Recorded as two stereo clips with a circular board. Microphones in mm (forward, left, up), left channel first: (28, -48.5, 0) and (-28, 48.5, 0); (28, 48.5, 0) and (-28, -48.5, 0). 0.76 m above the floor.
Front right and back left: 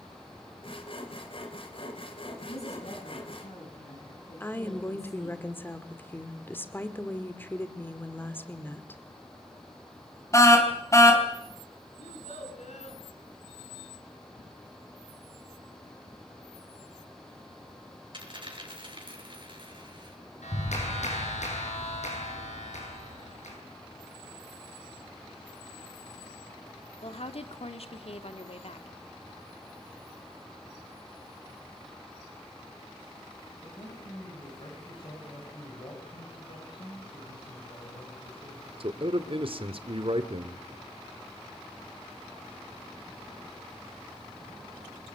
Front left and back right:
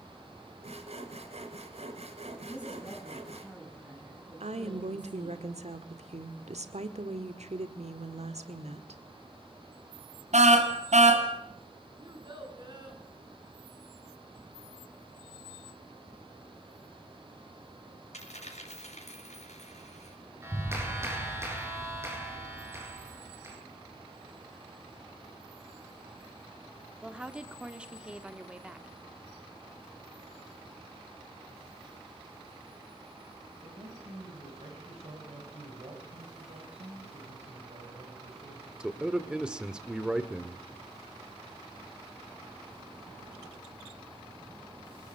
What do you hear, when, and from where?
0.6 s sawing: 100° right, 3 m
2.5 s a woman speaking: 40° right, 9 m
4.4 s a woman speaking: 130° right, 1.7 m
10.3 s a car horn: 125° right, 3.5 m
12.0 s a child speaking: 70° right, 7 m
18.1 s a dropped coin: 75° left, 4.5 m
20.4 s a clap: 50° right, 9 m
27.0 s a woman speaking: 40° right, 1.9 m
33.6 s a man speaking: 100° right, 5.5 m
38.8 s a man speaking: 155° left, 1.8 m